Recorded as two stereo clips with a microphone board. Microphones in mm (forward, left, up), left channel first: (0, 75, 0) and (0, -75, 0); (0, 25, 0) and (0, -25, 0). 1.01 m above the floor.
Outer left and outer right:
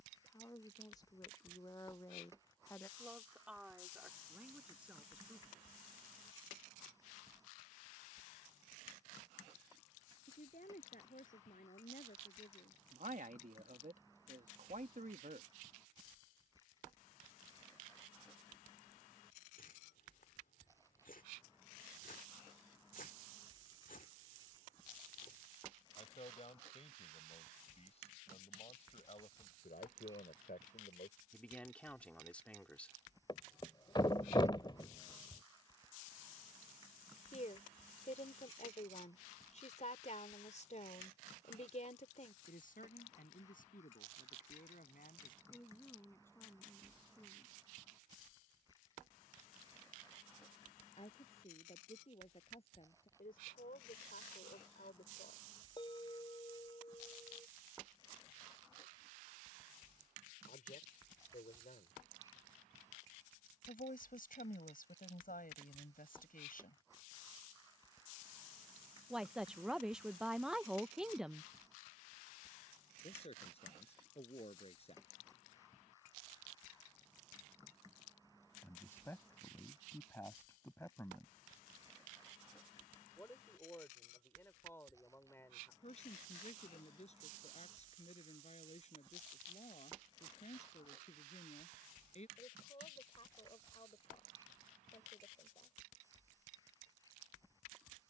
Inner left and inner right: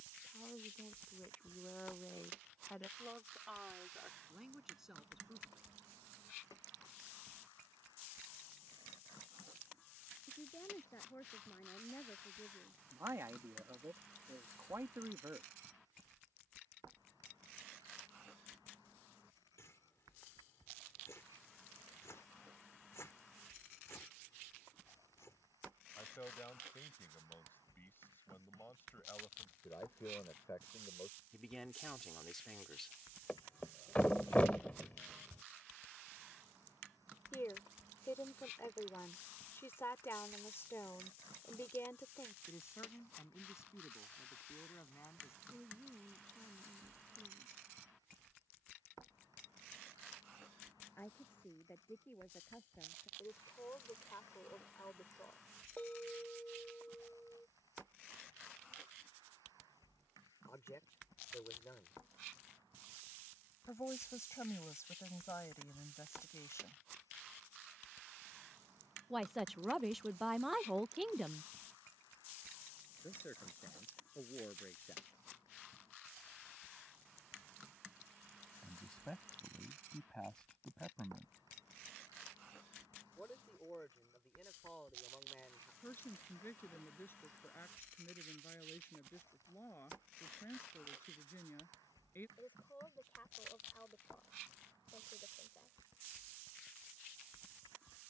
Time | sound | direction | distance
0.2 | a woman speaking | 25° left (ahead or behind) | ?
3.0 | a woman speaking | 5° right (ahead or behind) | ?
4.3 | a man speaking | 5° right (ahead or behind) | ?
10.3 | a woman speaking | 60° left (ahead or behind) | ?
12.9 | a man speaking | 60° right (ahead or behind) | ?
19.6 | a whoosh | 70° left (ahead or behind) | ?
26.0 | a man speaking | 45° left (ahead or behind) | ?
29.6 | a man speaking | 70° left (ahead or behind) | ?
31.3 | a man speaking | 10° left (ahead or behind) | ?
33.3 | a thud | 30° left (ahead or behind) | ?
37.3 | a woman speaking | 55° left (ahead or behind) | ?
42.5 | a man speaking | 65° left (ahead or behind) | ?
45.5 | a woman speaking | 15° left (ahead or behind) | ?
51.0 | a woman speaking | 45° left (ahead or behind) | ?
53.2 | a woman speaking | 80° left | ?
55.8 | a bell | 35° left (ahead or behind) | ?
60.5 | a man speaking | 65° left (ahead or behind) | ?
63.7 | a woman speaking | 70° left (ahead or behind) | ?
69.1 | a woman speaking | 5° right (ahead or behind) | ?
73.0 | a man speaking | 45° left (ahead or behind) | ?
78.6 | a man speaking | 15° left (ahead or behind) | ?
83.2 | a man speaking | 15° left (ahead or behind) | ?
85.8 | a woman speaking | 50° left (ahead or behind) | ?
92.4 | a woman speaking | 40° left (ahead or behind) | ?